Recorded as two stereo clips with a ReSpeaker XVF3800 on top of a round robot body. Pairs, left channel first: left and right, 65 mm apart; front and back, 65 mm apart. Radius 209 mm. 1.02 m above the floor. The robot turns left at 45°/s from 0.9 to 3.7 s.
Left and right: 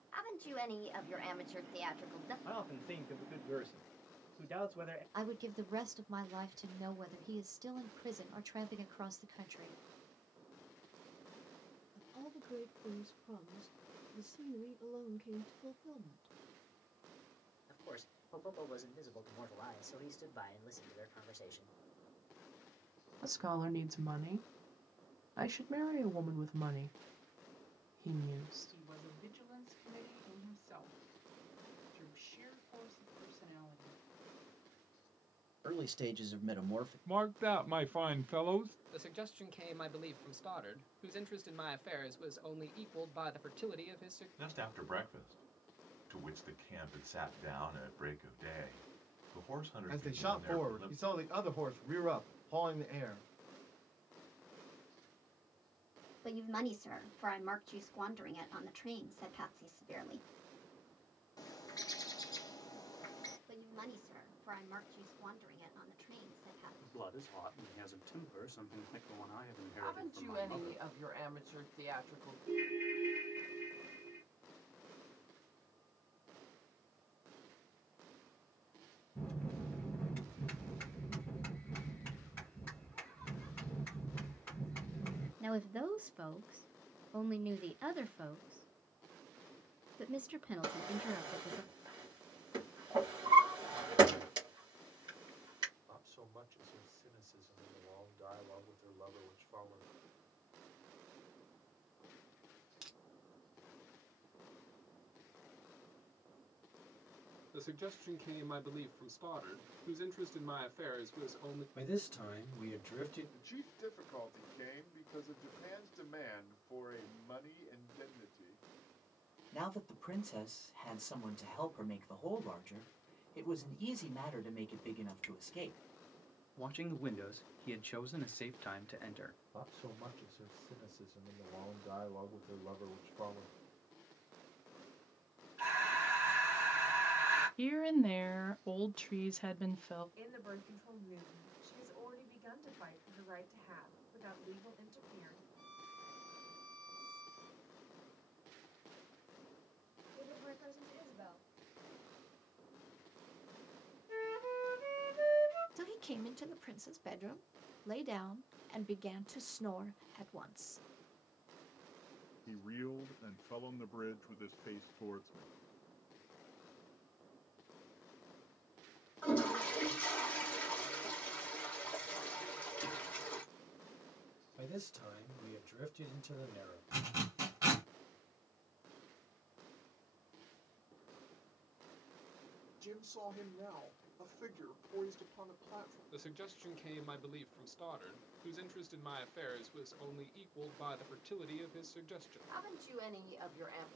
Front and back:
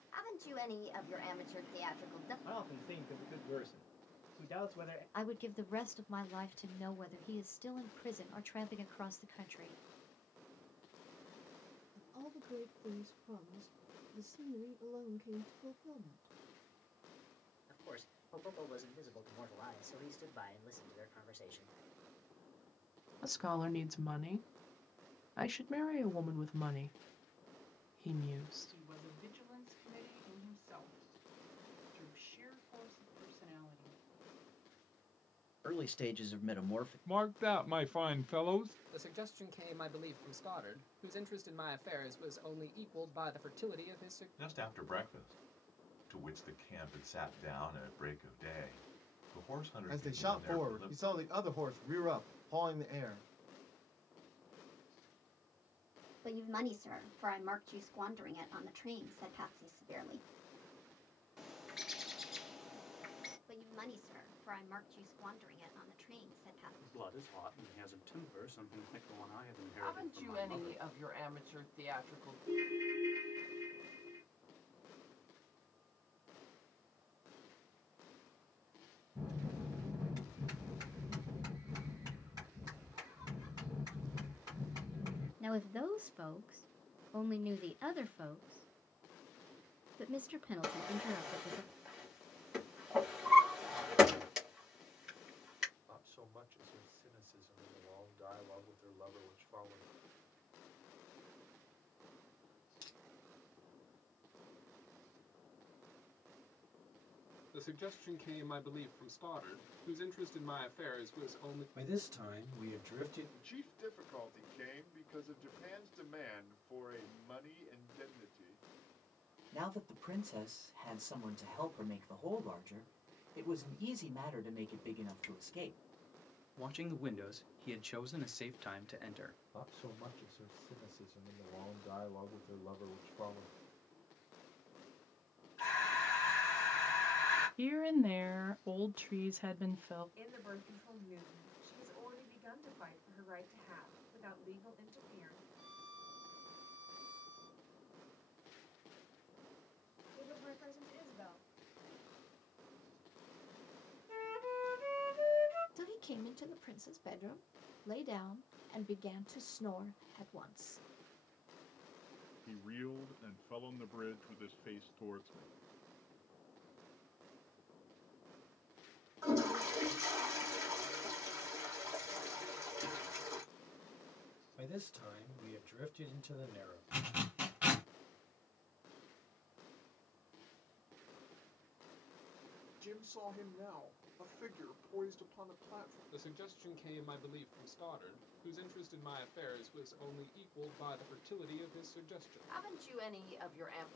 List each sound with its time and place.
0.1 s a woman speaking: 30° left, 1.0 m; by 2.4 s 35° right, 1.0 m
2.5 s a man speaking: 35° left, 0.9 m; by 5.0 s 20° right, 0.9 m
5.1 s a woman speaking: 60° right, 0.6 m
11.9 s a woman speaking: 160° right, 0.7 m
17.7 s a man speaking: 55° left, 1.0 m
23.2 s a woman speaking: 90° right, 0.8 m
28.7 s a woman speaking: 125° right, 1.5 m
35.6 s a man speaking: 70° right, 0.5 m
37.1 s a man speaking: 120° right, 0.5 m
38.9 s a man speaking: 160° right, 0.7 m
44.4 s a man speaking: 40° right, 1.4 m
49.9 s a man speaking: 155° right, 0.7 m
56.2 s a woman speaking: 175° left, 1.2 m
61.4 s a bird: 95° left, 0.6 m
63.5 s a woman speaking: 100° right, 1.2 m
66.8 s a man speaking: 50° left, 0.8 m
69.8 s a woman speaking: 120° right, 1.6 m
72.5 s a ringtone: 150° right, 0.6 m
79.2 s a bell: 155° left, 1.4 m
85.4 s a woman speaking: 135° right, 0.8 m
90.6 s a drawer: 100° right, 1.4 m
95.9 s a man speaking: 125° right, 1.4 m
102.8 s crushing: 10° right, 0.7 m
107.5 s a man speaking: 55° right, 1.5 m
111.8 s a man speaking: 150° left, 1.2 m
113.3 s a man speaking: 70° left, 1.0 m
119.5 s a man speaking: 165° left, 1.1 m
125.1 s dripping: 25° left, 0.8 m
126.6 s a man speaking: 105° left, 0.8 m
129.5 s a man speaking: 45° right, 0.5 m
135.6 s breathing: 40° right, 1.5 m
137.6 s a woman speaking: 150° left, 0.6 m
140.2 s a woman speaking: 125° right, 1.5 m
145.6 s a violin: 105° right, 1.1 m
150.2 s a woman speaking: 75° right, 1.2 m
154.1 s a flute: 120° right, 0.8 m
155.8 s a woman speaking: straight ahead, 0.5 m
162.5 s a man speaking: 60° left, 0.5 m
169.2 s a toilet flushing: 150° left, 1.0 m
174.6 s a man speaking: 120° right, 1.6 m
176.9 s a zipper: 115° right, 1.5 m
182.8 s a woman speaking: 125° right, 1.2 m
186.1 s a man speaking: 5° left, 0.7 m
192.5 s a woman speaking: 95° right, 1.3 m